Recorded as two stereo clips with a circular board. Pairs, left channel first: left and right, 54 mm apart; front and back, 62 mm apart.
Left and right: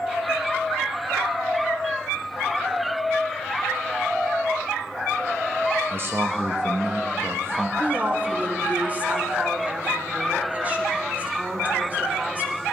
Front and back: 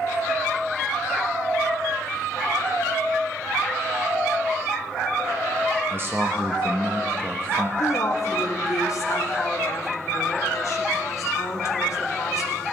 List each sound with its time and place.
5.9 s a man speaking: 130° right, 1.1 m
7.8 s a woman speaking: 30° right, 1.3 m